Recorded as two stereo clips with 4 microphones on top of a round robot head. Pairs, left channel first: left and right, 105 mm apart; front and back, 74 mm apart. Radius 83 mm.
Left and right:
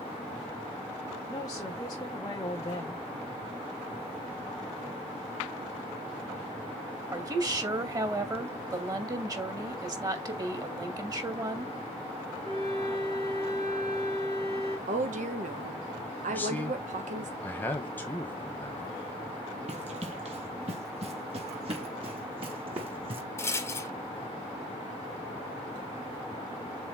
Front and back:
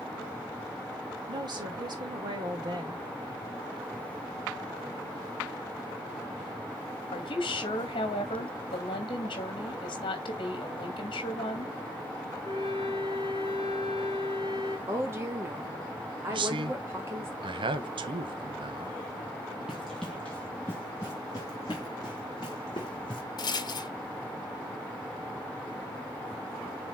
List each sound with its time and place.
1.3 s a woman speaking: 155° left, 3.5 m
7.1 s a woman speaking: 35° right, 2.5 m
12.4 s a flute: 140° right, 1.7 m
14.9 s a woman speaking: 110° right, 1.6 m
16.3 s a man speaking: 165° left, 1.1 m
19.7 s running footsteps: 95° right, 2 m; by 23.2 s 50° right, 4 m
23.4 s a rattle: 25° left, 1.2 m